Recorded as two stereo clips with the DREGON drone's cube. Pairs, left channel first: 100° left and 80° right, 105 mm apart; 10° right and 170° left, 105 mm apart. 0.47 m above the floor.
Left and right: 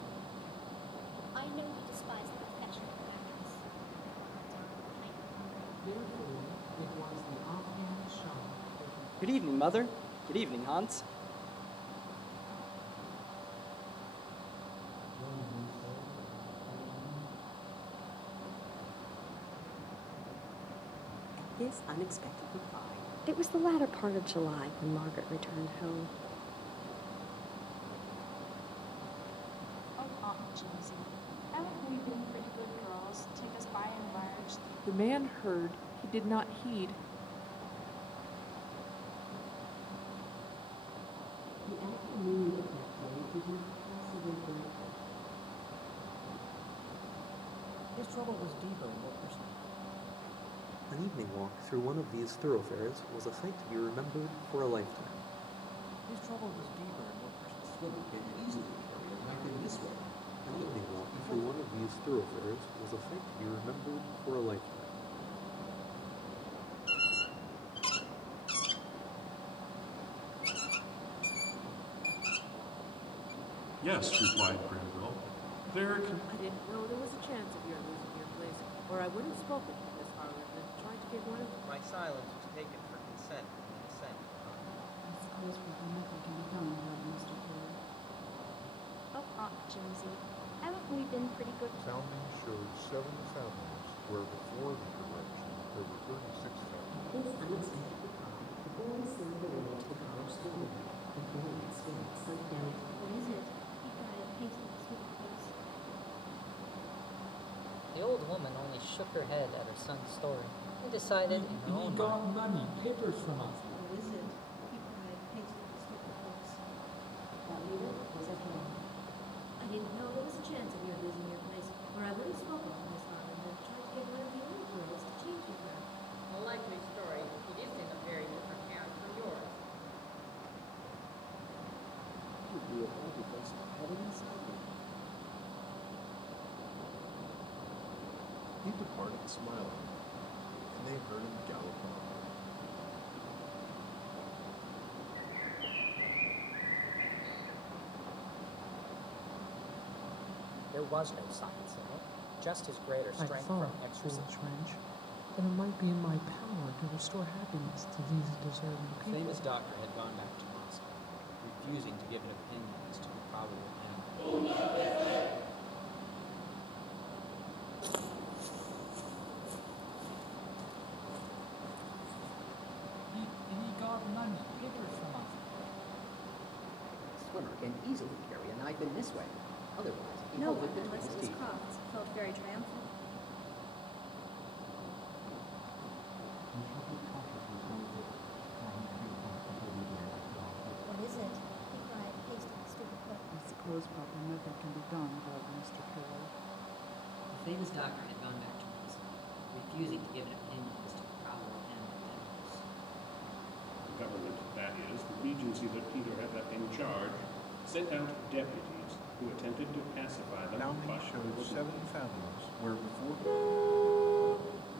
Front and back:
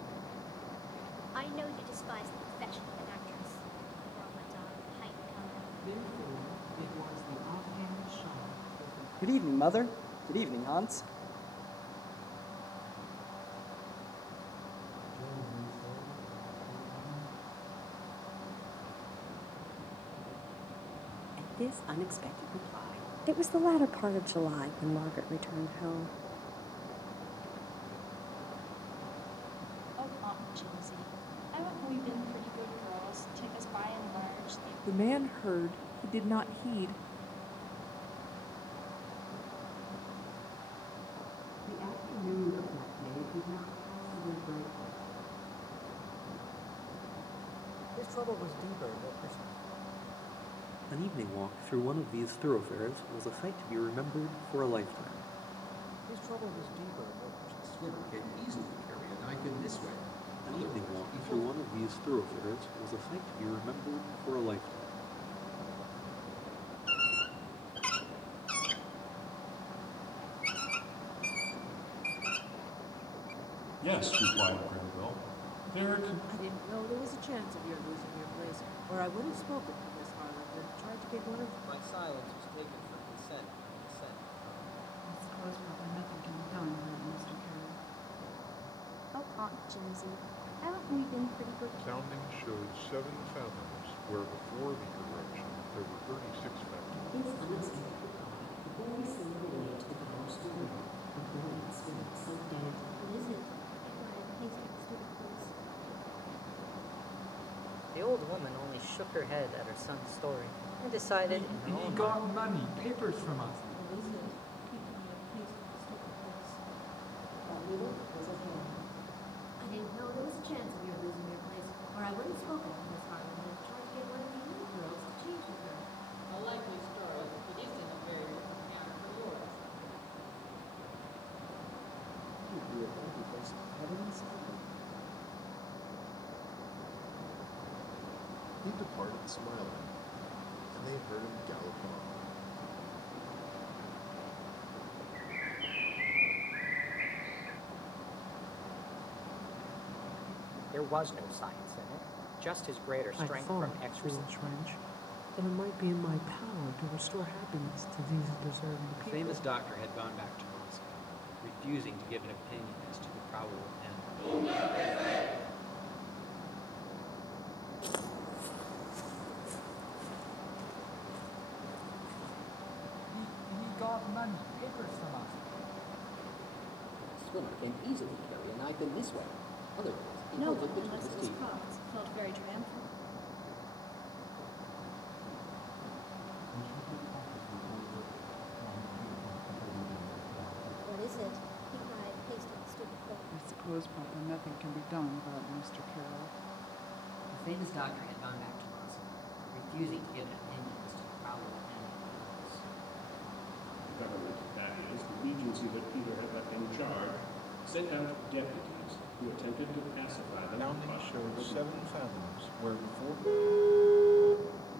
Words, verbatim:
I know you despise the profession of an actress. Therefore, it was the offhand shot. Good evening, Mother. Good evening, Hans. At this unexpected reply. It was the latter part of July when Margaret returned home. Oh, Aunt Josie, haven't we been pretty good girls? Take us by and large. The man heard. He did not heed. The afternoon of that day did not pass away grateful. His trouble was deeper and more personal. An evening walk through one of these thoroughfares was a sight to be remembered for a lifetime. His trouble was deeper and more personal. Sliver can easily carry a knife in this way. An evening walk through one of these thoroughfares was a sight to be remembered for a lifetime. Yes, replied Granville. There can... I didn't know there was a chance of your losing your place, or I would have spoken to Miss Harland and tried to get rid of her. My silence was taken for consent. Consent. I suppose probably nothing can be done about Mister Carroll. Oh, Aunt Josie, haven't we been pretty good? Sounding showed seven fathoms, where before the erection there were thirty-six fathoms. This unexpected reply, the boy sailed away to the college school. The boy's spirit sunk down. What is it? The old woman only shook her head at her son's story and decided he, in her he own got mind. money, papers from us. What is it? Keep quiet, haste with the stupid place. Almeida was at hand. I didn't know there was a chance of your losing your place, or I would have spoken to Miss Harland and tried to get one of the older girls to change with her. A likely story. It is in a very different town from yours. You'd be a baby place of pettiness, He departed smiling, and they heard him gallop on. There was no science in it, just his greater strength from exercise. Trench, that it might be in my power to restore happiness to these deserving people. The famous doctor had gone back to Moscow, refusing to give an opinion as to the probable end. Money, papers from us. A swimmer can easily carry a knife in this way. Otherwise, he no holds it between his teeth. No, unless it was Crofts, felt very triumphant. What is it? He cried, hastily, stupid book. I suppose, Papa, nothing can be done about Mister Carroll. The famous doctor had gone back to Moscow, refusing to give an opinion as to the probable end of the illness. Government, that is, the regency that Peter had left in charge, sent out deputies who attempted to pacify them. Sounding showed seven fathoms, where before...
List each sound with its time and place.
1.3 s a woman speaking: 115° right, 2 m; by 5.7 s 95° right, 4.5 m
5.8 s a woman speaking: 155° left, 4.5 m
9.2 s a man speaking: straight ahead, 1.0 m
15.1 s a man speaking: 40° right, 9 m
21.4 s a woman speaking: 125° left, 1.0 m
23.3 s a woman speaking: 145° right, 0.7 m
30.0 s a woman speaking: 155° left, 3 m
34.9 s a woman speaking: 35° left, 0.8 m
41.7 s a woman speaking: 90° right, 5 m
48.0 s a man speaking: 70° right, 2.0 m
50.9 s a man speaking: 65° right, 1.2 m
56.1 s a man speaking: 170° right, 2.5 m
57.6 s a man speaking: 95° right, 9.5 m
60.5 s a man speaking: 80° left, 1.1 m
66.9 s a squeak: 65° left, 0.7 m
73.8 s a man speaking: 45° right, 4 m
76.3 s a woman speaking: 150° left, 1.4 m
81.7 s a man speaking: straight ahead, 1.9 m
85.1 s a woman speaking: 110° right, 6 m
89.1 s a woman speaking: 170° left, 1.3 m
91.8 s a man speaking: 65° left, 1.1 m
96.9 s a woman speaking: 40° right, 6 m
103.0 s a woman speaking: 155° right, 8.5 m
107.9 s a man speaking: 115° left, 1.5 m
111.3 s a man speaking: 110° right, 5 m
113.7 s a woman speaking: 55° right, 7.5 m
117.5 s a woman speaking: 35° right, 3.5 m
119.6 s a woman speaking: 85° right, 6.5 m
126.3 s a woman speaking: 40° right, 7.5 m
132.4 s a man speaking: 175° right, 7 m
138.6 s a man speaking: 55° right, 1.9 m
145.2 s a bird: 115° right, 1.3 m
150.7 s a man speaking: 115° right, 1.4 m
153.2 s a woman speaking: 125° right, 1.3 m
159.0 s a man speaking: 90° right, 1.9 m
164.2 s a shout: 110° right, 7.5 m
167.8 s footsteps: 35° right, 0.8 m; by 172.4 s 115° right, 7 m
173.1 s a man speaking: 70° right, 3 m
177.1 s a man speaking: 35° right, 2.5 m
180.4 s a woman speaking: 170° left, 6 m
186.5 s a man speaking: 25° right, 4 m
190.8 s a woman speaking: 135° right, 2.5 m
193.3 s a woman speaking: 110° right, 0.9 m
197.3 s a man speaking: 80° right, 6 m
203.8 s a man speaking: 55° right, 7.5 m
210.6 s a man speaking: 165° left, 3 m
213.2 s a car horn: 140° right, 3.5 m